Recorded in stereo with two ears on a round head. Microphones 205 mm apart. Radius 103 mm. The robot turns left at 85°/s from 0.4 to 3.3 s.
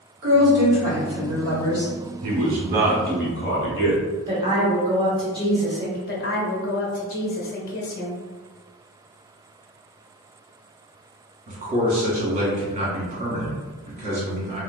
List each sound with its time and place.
0.2 s a woman speaking: 95° right, 1.5 m; by 1.9 s 135° left, 1.5 m
2.2 s a man speaking: 105° right, 0.9 m; by 4.0 s 165° left, 0.9 m
4.3 s a woman speaking: 20° right (ahead or behind), 1.2 m
6.1 s a woman speaking: 45° left (ahead or behind), 0.8 m
11.5 s a man speaking: 35° right (ahead or behind), 1.1 m